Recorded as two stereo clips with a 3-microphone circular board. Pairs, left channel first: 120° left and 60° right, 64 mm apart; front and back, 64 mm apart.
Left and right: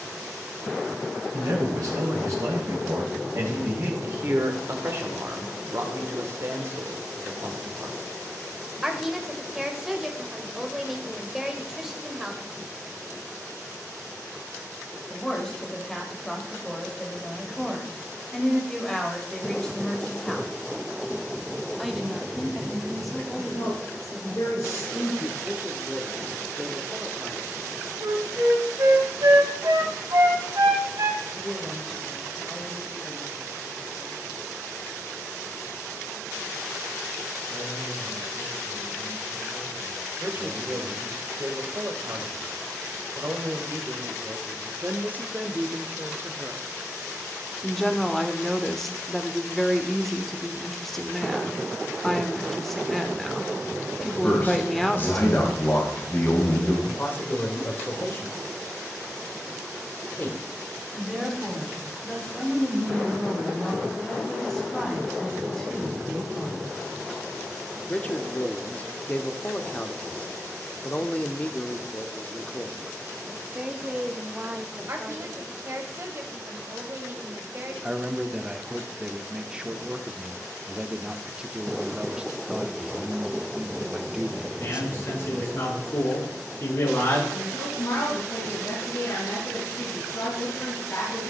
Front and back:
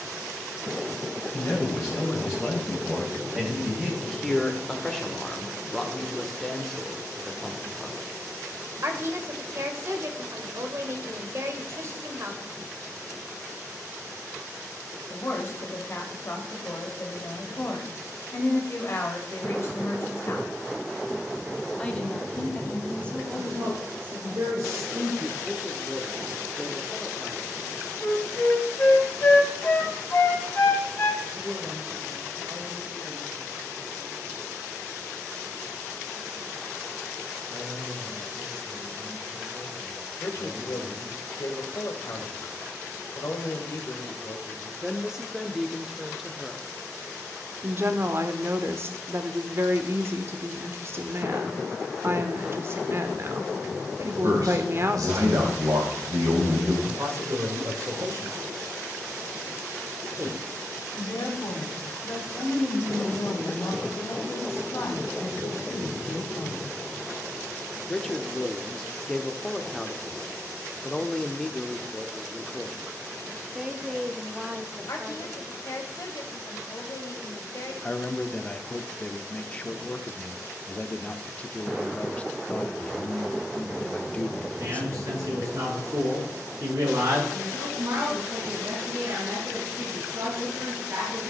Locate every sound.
1.3 s a man speaking: 50° right, 3 m; by 3.9 s 100° right, 3 m
4.0 s a man speaking: 80° right, 1.5 m
8.8 s a woman speaking: 145° right, 1.7 m
15.1 s a woman speaking: 40° left, 2.5 m
21.8 s a woman speaking: 30° left, 1.3 m
23.4 s a woman speaking: 140° left, 6.5 m
25.4 s a man speaking: 105° right, 1.4 m
28.0 s a flute: 55° right, 2.0 m
31.4 s a woman speaking: 145° right, 3 m
37.5 s a man speaking: 135° left, 5.5 m
40.2 s a man speaking: 20° right, 2.0 m
44.8 s a woman speaking: 100° right, 1.0 m
47.6 s a woman speaking: 155° right, 1.1 m
54.2 s a man speaking: 175° left, 3 m
56.8 s a man speaking: 165° left, 2 m
60.9 s a woman speaking: 35° left, 2.5 m
67.9 s a man speaking: 75° left, 0.8 m
73.5 s a woman speaking: 115° right, 0.8 m
74.9 s a woman speaking: 20° right, 2 m
77.8 s a man speaking: 10° right, 0.7 m
84.6 s a man speaking: 155° left, 5.5 m
87.3 s a woman speaking: 150° left, 5.5 m